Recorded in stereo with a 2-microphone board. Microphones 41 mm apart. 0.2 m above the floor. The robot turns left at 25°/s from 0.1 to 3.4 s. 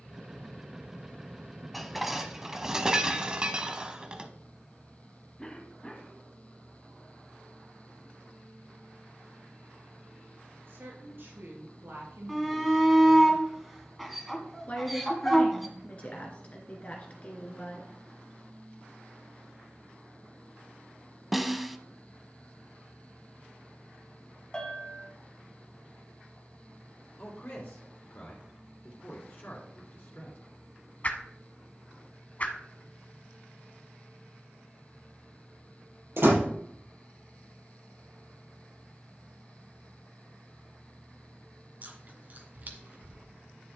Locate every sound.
1.7 s dishes clattering: straight ahead, 0.7 m; by 4.3 s 45° right, 0.7 m
5.4 s a cough: 15° left (ahead or behind), 1.1 m
10.7 s a woman speaking: 70° right (ahead or behind), 3.5 m
12.3 s a shout: centre (ahead or behind), 2 m
14.7 s a woman speaking: 35° left (ahead or behind), 2.5 m
21.3 s a snare drum: centre (ahead or behind), 0.5 m
24.5 s a bell: 20° left (ahead or behind), 1.6 m
27.2 s a man speaking: 55° left (ahead or behind), 2.5 m
31.0 s a whoosh: 40° left (ahead or behind), 0.9 m
36.2 s a door slam: 70° right (ahead or behind), 4 m
41.8 s chewing: 45° right (ahead or behind), 1.7 m